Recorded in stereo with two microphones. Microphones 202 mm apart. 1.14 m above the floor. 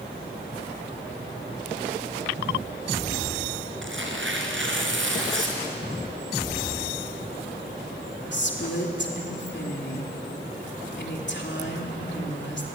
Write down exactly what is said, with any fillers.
Split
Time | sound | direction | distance
3.8 | tearing paper | 70° right (ahead or behind) | 4 m
8.3 | a woman speaking | 60° left (ahead or behind) | 3 m